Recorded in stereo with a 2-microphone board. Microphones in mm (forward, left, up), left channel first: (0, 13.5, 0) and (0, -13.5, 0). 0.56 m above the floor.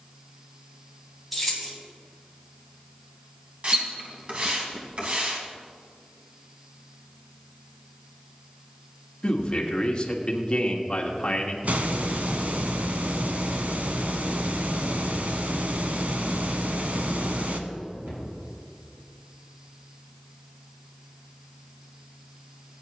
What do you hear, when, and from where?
1.3 s keys jangling: 5° left (ahead or behind), 3 m
3.6 s a splash: 45° right (ahead or behind), 1.6 m
9.2 s a man speaking: 35° left (ahead or behind), 1.5 m
11.6 s a hiss: 65° right (ahead or behind), 1.0 m
18.1 s a cupboard door: 70° right (ahead or behind), 4 m